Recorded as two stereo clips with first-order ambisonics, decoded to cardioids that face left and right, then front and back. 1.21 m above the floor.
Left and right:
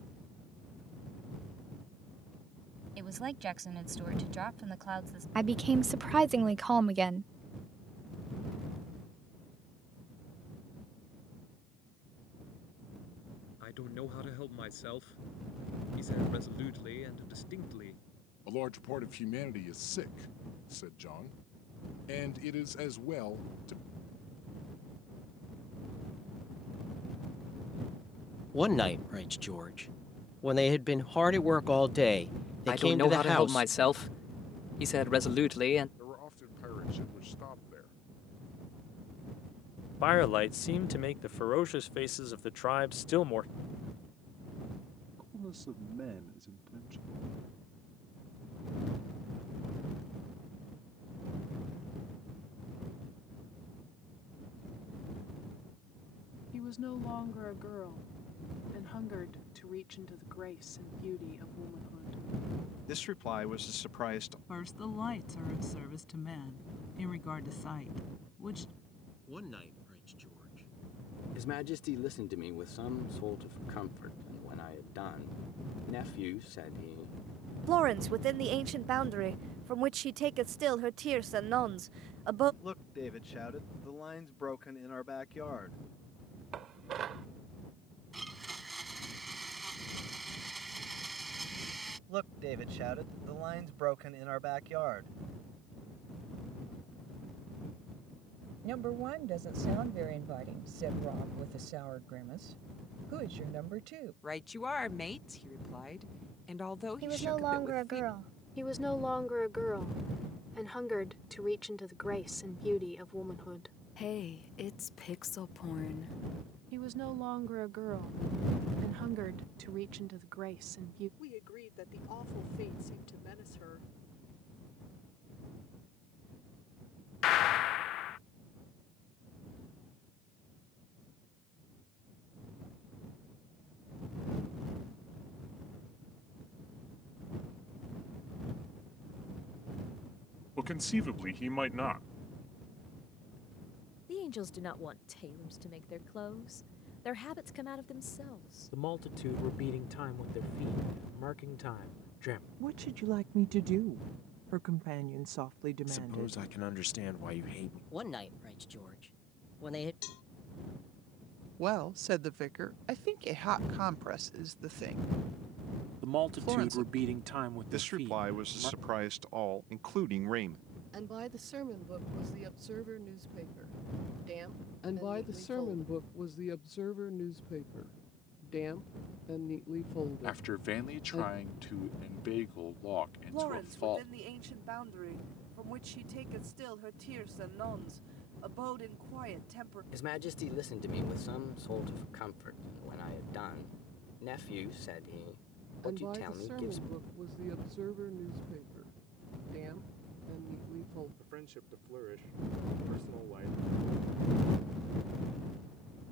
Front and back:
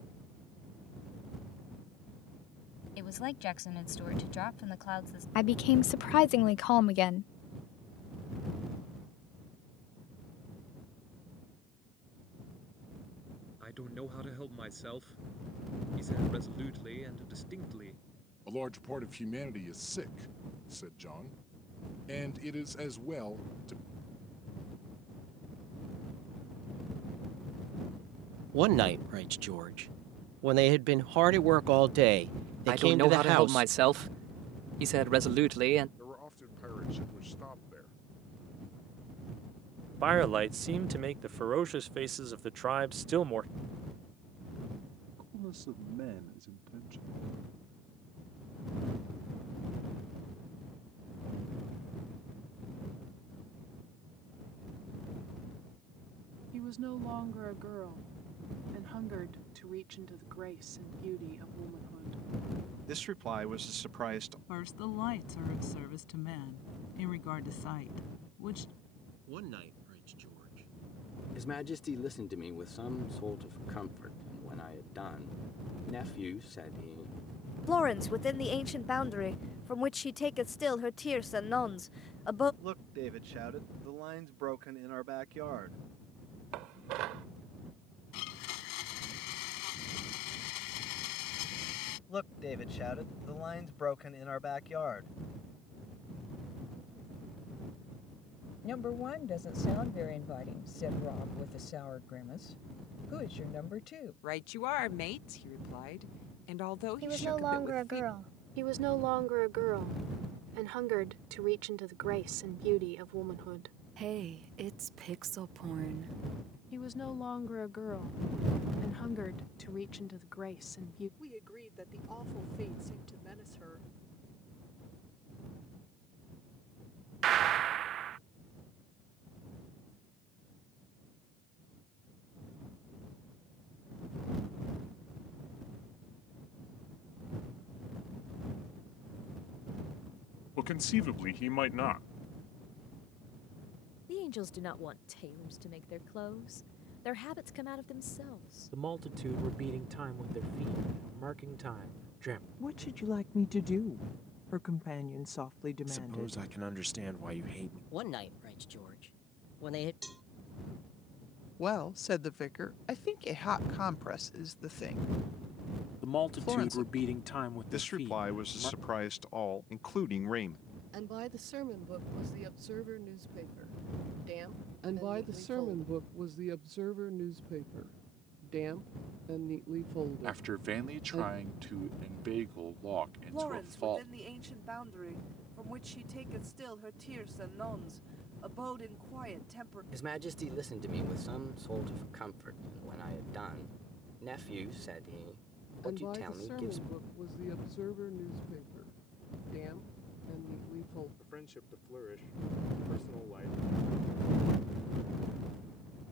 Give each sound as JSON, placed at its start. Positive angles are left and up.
{"t": 3.0, "sound": "a woman speaking", "azimuth_deg": -25}
{"t": 5.3, "sound": "a woman speaking", "azimuth_deg": -15}
{"t": 13.6, "sound": "a man speaking", "azimuth_deg": 95}
{"t": 18.5, "sound": "a man speaking", "azimuth_deg": 85}
{"t": 28.5, "sound": "a man speaking", "azimuth_deg": 170}
{"t": 32.7, "sound": "a man speaking", "azimuth_deg": 150}
{"t": 36.0, "sound": "a man speaking", "azimuth_deg": 75}
{"t": 40.0, "sound": "a man speaking", "azimuth_deg": 125}
{"t": 45.1, "sound": "a man speaking", "azimuth_deg": -160}
{"t": 56.5, "sound": "a woman speaking", "azimuth_deg": 140}
{"t": 62.9, "sound": "a man speaking", "azimuth_deg": 130}
{"t": 64.5, "sound": "a woman speaking", "azimuth_deg": 20}
{"t": 69.3, "sound": "a man speaking", "azimuth_deg": 175}
{"t": 71.3, "sound": "a man speaking", "azimuth_deg": 70}
{"t": 77.7, "sound": "a woman speaking", "azimuth_deg": -65}
{"t": 82.6, "sound": "a man speaking", "azimuth_deg": 165}
{"t": 86.5, "sound": "dishes clattering", "azimuth_deg": -145}
{"t": 88.1, "sound": "a blender", "azimuth_deg": -10}
{"t": 92.1, "sound": "a man speaking", "azimuth_deg": -70}
{"t": 98.6, "sound": "a woman speaking", "azimuth_deg": -55}
{"t": 104.2, "sound": "a woman speaking", "azimuth_deg": 15}
{"t": 107.0, "sound": "a woman speaking", "azimuth_deg": -130}
{"t": 108.6, "sound": "a woman speaking", "azimuth_deg": 175}
{"t": 114.0, "sound": "a woman speaking", "azimuth_deg": 140}
{"t": 116.7, "sound": "a woman speaking", "azimuth_deg": -70}
{"t": 121.2, "sound": "a woman speaking", "azimuth_deg": 90}
{"t": 127.2, "sound": "a gunshot", "azimuth_deg": 130}
{"t": 140.6, "sound": "a man speaking", "azimuth_deg": 0}
{"t": 144.1, "sound": "a woman speaking", "azimuth_deg": 35}
{"t": 148.7, "sound": "a man speaking", "azimuth_deg": 115}
{"t": 152.6, "sound": "a woman speaking", "azimuth_deg": -70}
{"t": 155.9, "sound": "a man speaking", "azimuth_deg": 95}
{"t": 157.9, "sound": "a man speaking", "azimuth_deg": 20}
{"t": 160.0, "sound": "a cowbell", "azimuth_deg": 95}
{"t": 161.6, "sound": "a woman speaking", "azimuth_deg": -60}
{"t": 166.0, "sound": "a man speaking", "azimuth_deg": -55}
{"t": 167.7, "sound": "a man speaking", "azimuth_deg": -60}
{"t": 170.9, "sound": "a woman speaking", "azimuth_deg": -145}
{"t": 174.8, "sound": "a woman speaking", "azimuth_deg": 145}
{"t": 180.2, "sound": "a man speaking", "azimuth_deg": 125}
{"t": 183.3, "sound": "a woman speaking", "azimuth_deg": -105}
{"t": 189.9, "sound": "a man speaking", "azimuth_deg": 110}
{"t": 195.8, "sound": "a woman speaking", "azimuth_deg": -45}
{"t": 201.2, "sound": "a man speaking", "azimuth_deg": -70}